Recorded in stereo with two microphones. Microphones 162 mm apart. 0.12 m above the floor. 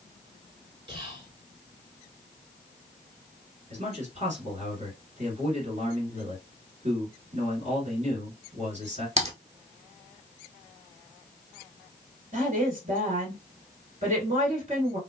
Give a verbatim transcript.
As much as possible, however, they avoided alarming Lilith, who, knowing all they knew, was a Seth. That is bad, but it might have been worse.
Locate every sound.
0.9 s whispering: 25° right (ahead or behind), 1.7 m
3.7 s a man speaking: 40° right (ahead or behind), 2.0 m
9.2 s typing on a keyboard: 40° right (ahead or behind), 0.5 m
12.3 s a woman speaking: 40° right (ahead or behind), 1.8 m